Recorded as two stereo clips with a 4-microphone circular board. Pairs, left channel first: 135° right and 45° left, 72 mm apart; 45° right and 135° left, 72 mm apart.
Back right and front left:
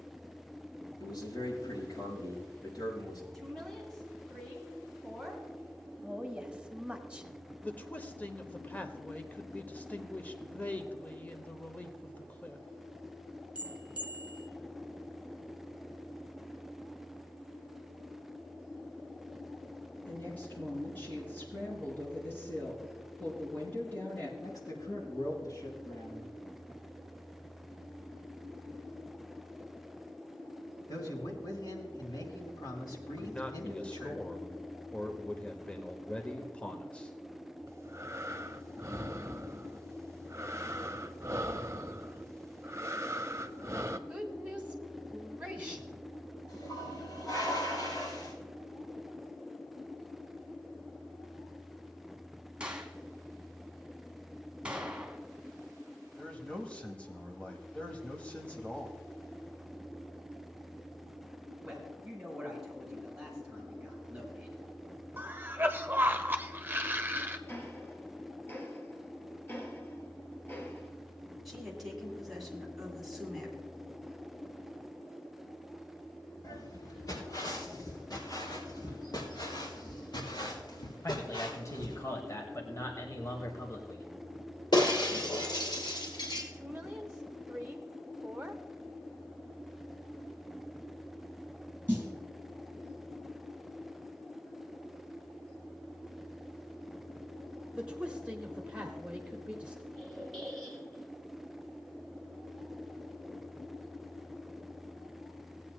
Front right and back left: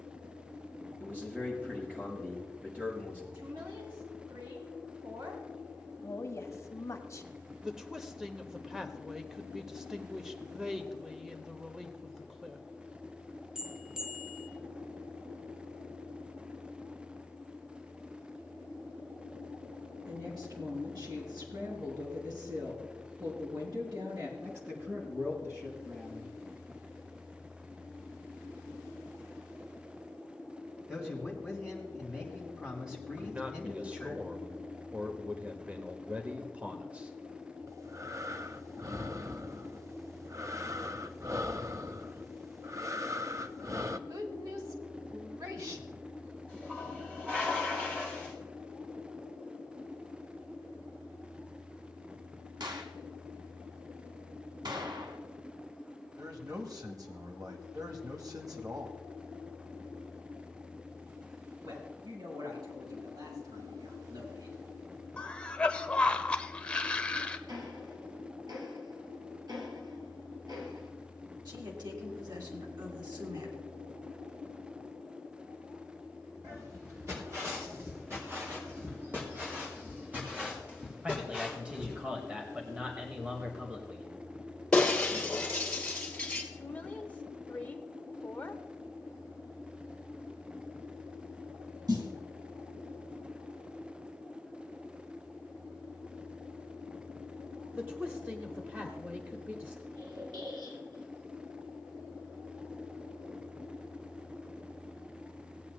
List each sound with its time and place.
1.0 s a man speaking: 160° right, 5 m
3.3 s a woman speaking: 140° left, 3 m
6.0 s a woman speaking: 30° right, 1.4 m
7.6 s a man speaking: 150° right, 0.9 m
13.6 s a bell: 140° right, 0.6 m
20.1 s a woman speaking: 160° left, 4 m
24.4 s a man speaking: 170° right, 4.5 m
30.9 s a man speaking: 145° right, 3 m
33.2 s a man speaking: straight behind, 0.8 m
37.7 s breathing: 95° left, 0.5 m
44.1 s a woman speaking: 115° left, 2.0 m
46.5 s a toilet flushing: 165° right, 6 m
52.6 s a gunshot: 120° left, 1.1 m
56.2 s a man speaking: 155° left, 1.5 m
61.6 s a man speaking: 125° left, 5 m
65.2 s a cough: 15° left, 0.9 m
67.5 s ticking: 165° left, 1.7 m
71.5 s a woman speaking: 135° left, 2.5 m
76.4 s footsteps: 175° right, 5.5 m; by 82.0 s 140° right, 4 m
81.0 s a man speaking: 155° right, 1.4 m
84.7 s breaking glass: 125° right, 2.5 m
86.5 s a woman speaking: 5° right, 1.0 m
91.9 s a snare drum: 110° left, 2.5 m
97.7 s a man speaking: 100° left, 1.1 m
99.9 s a squeak: 130° left, 4 m